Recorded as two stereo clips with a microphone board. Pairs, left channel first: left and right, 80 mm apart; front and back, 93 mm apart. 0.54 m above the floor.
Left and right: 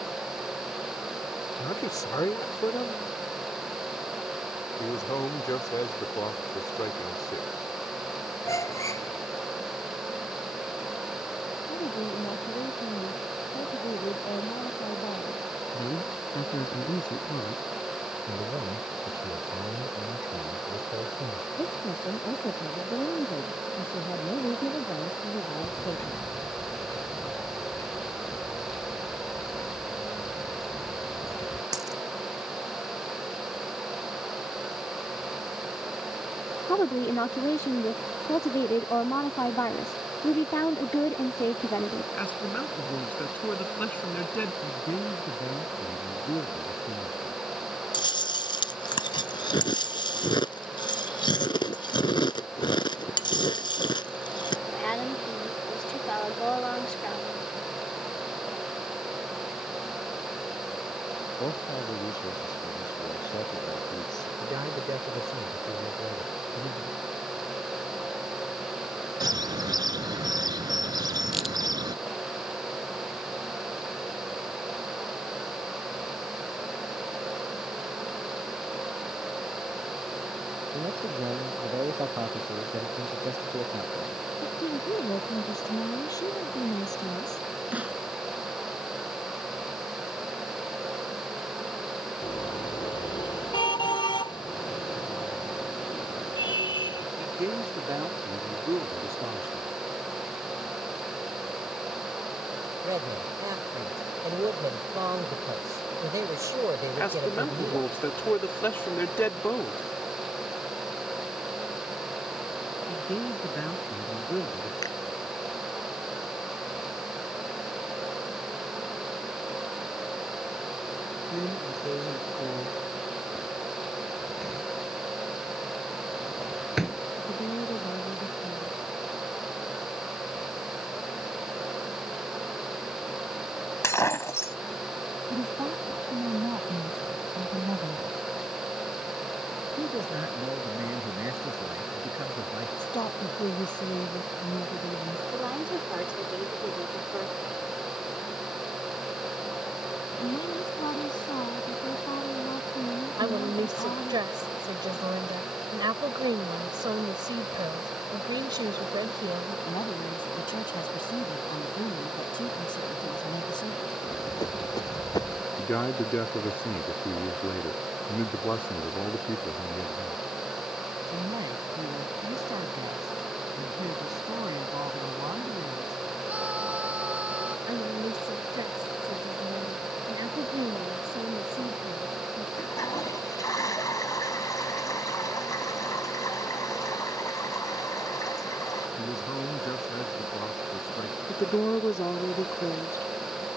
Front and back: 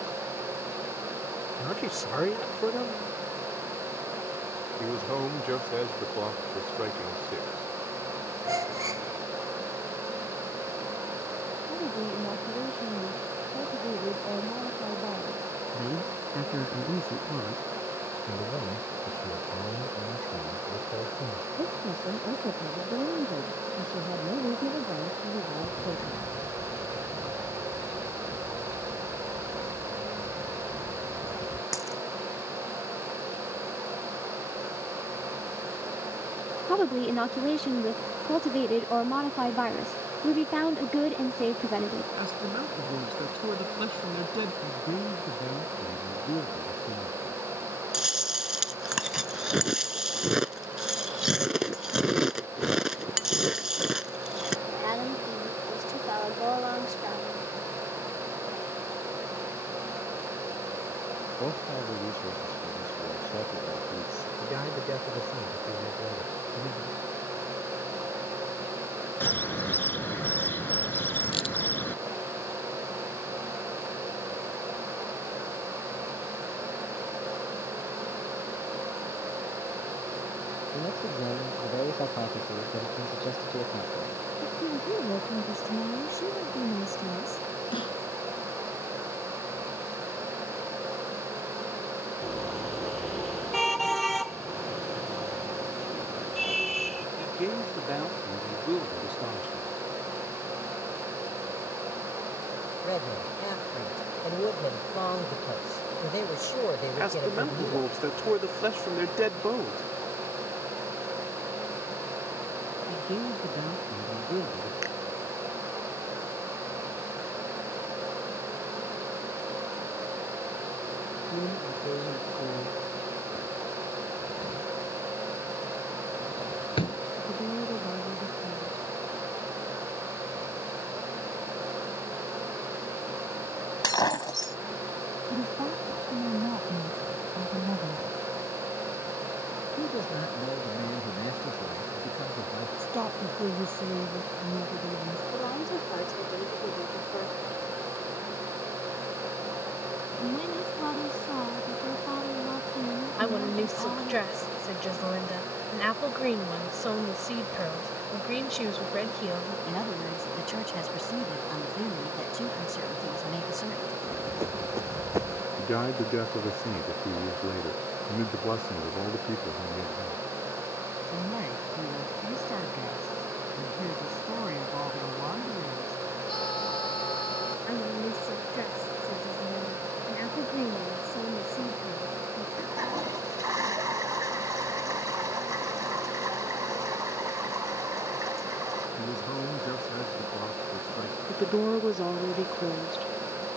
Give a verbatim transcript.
Aren't you sorry for them? He was home just as the clock was striking six. What is the inoculation cultivated or modified body? Blue, after an innocent cause. Number one, between a farm and a tree, was called Simba. This question also puzzled the landlady, as she had no reasonable grounds for her wild statement. Probably inoculation with cultivated or modified virus would be found a good and safe preventative. As for mountain wolves that tore the flesh from their dead, he raised the bar even weary with the laughter. Adam Eve was too far go along sprouting. Both tribal resources students were sheltered in the peaks. He died the death of a son a few years later. Mm-hmm. We next examine the various hypotheses that have been suggested to account for him. If he was really accomplished tomorrow, she wouldn't be nice to us. He gazed about in bewildered astonishment. Redhead, half-breeds, and woodmen thronged the place, where they were sure they would As get a good meal. As the mountain wolves that tore the flesh from their dead bows. He gazed about in bewildered. Thin and frozen clear. At the door they boldly disappeared. It is thought that she may not know so and can never know. Who does not know the man who masters life and becomes a viper? Stop before you say what never begins. The lines refer to the days of the week of birthday. When his brothers saw that their father loved him, I want a new silk dress, said Druslinda. An apple green one, sewn with seed pearls, and green shoes with red heels. In other words, the church has proceeded on the theory that two uncertainties make a certainty. He died the death of a saint a few years later, amid the blessings of all the people whom he had helped. Tonight we will feast our guests and hear the story of all their wanderings. I want a new silk dress, said Druslinda. An apple green one, sewn with seed pearls. He was home just as the clock was striking. But the door was already closed.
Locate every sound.
1.6 s a man speaking: 90° left
4.8 s a man speaking: 115° left
8.4 s a squeak: 135° left
11.7 s a woman speaking: 100° left
15.7 s a man speaking: 115° left
18.3 s a man speaking: 50° right
21.6 s a woman speaking: 150° left
25.6 s ticking: 40° left
31.7 s a dropped coin: 55° right
36.7 s a woman speaking: 85° left
42.1 s a man speaking: 160° left
44.6 s a man speaking: 40° left
47.9 s chewing: 95° left
54.7 s a woman speaking: 160° left
61.4 s a man speaking: 60° left
64.4 s a man speaking: 125° right
69.2 s a bird: 65° right
71.3 s a crack: straight ahead
80.7 s a man speaking: 35° right
84.4 s a woman speaking: 55° left
87.7 s a snare drum: 20° right
92.2 s a car horn: 90° left
97.2 s a man speaking: 110° right
102.8 s a man speaking: 50° right
107.0 s a man speaking: 135° left
112.9 s a man speaking: 165° left
114.8 s a finger snap: 125° left
121.3 s a drawer: 5° right
127.2 s a woman speaking: 75° left
133.8 s breaking glass: 40° left
135.3 s a woman speaking: 140° right
139.8 s a man speaking: 35° right
142.8 s a woman speaking: 115° left
145.3 s a woman speaking: 20° right
150.2 s a woman speaking: 75° left
153.2 s a woman speaking: 90° right
159.7 s a woman speaking: 85° left
164.0 s running footsteps: 120° left; by 165.5 s 125° left
165.6 s a man speaking: 45° left
171.1 s a woman speaking: 125° right
176.3 s a scream: 20° right
177.7 s a woman speaking: 55° right
182.6 s a toilet flushing: 130° left
189.0 s a man speaking: 45° left
191.3 s a woman speaking: 105° left